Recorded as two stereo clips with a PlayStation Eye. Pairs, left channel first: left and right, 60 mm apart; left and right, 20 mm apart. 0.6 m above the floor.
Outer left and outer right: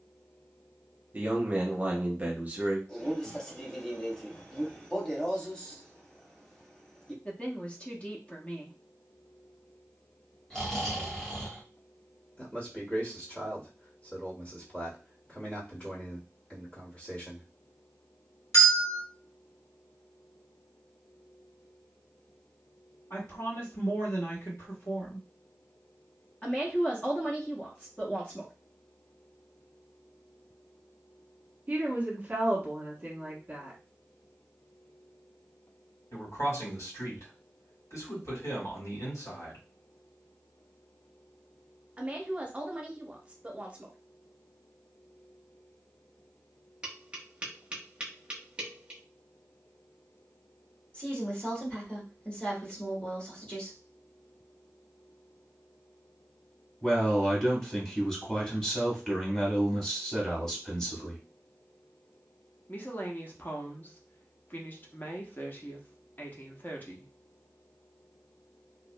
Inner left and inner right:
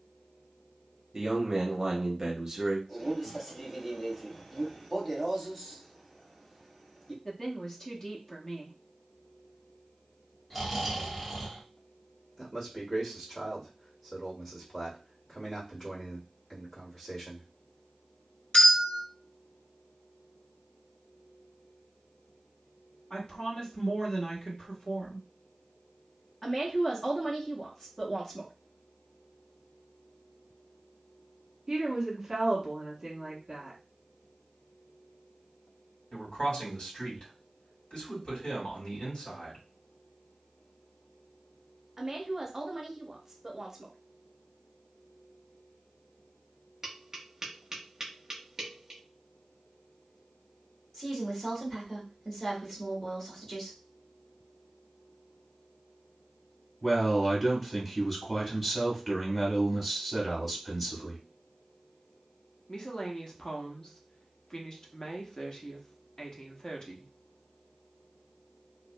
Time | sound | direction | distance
1.1 | a man speaking | 25° right (ahead or behind) | 0.8 m
2.9 | a man speaking | 15° left (ahead or behind) | 0.8 m
7.2 | a woman speaking | 20° left (ahead or behind) | 0.6 m
10.5 | snoring | 15° left (ahead or behind) | 1.1 m
12.4 | a man speaking | 20° left (ahead or behind) | 1.4 m
18.5 | a bell | 65° left (ahead or behind) | 1.6 m
23.1 | a woman speaking | 50° left (ahead or behind) | 1.7 m
26.4 | a woman speaking | 25° left (ahead or behind) | 0.7 m
31.7 | a woman speaking | 35° right (ahead or behind) | 1.0 m
36.1 | a man speaking | 65° left (ahead or behind) | 1.8 m
42.0 | a woman speaking | 25° right (ahead or behind) | 0.6 m
46.8 | tapping | 20° right (ahead or behind) | 0.7 m
50.9 | a woman speaking | 20° left (ahead or behind) | 1.1 m
56.8 | a man speaking | 10° left (ahead or behind) | 0.9 m
62.7 | a woman speaking | 35° left (ahead or behind) | 0.6 m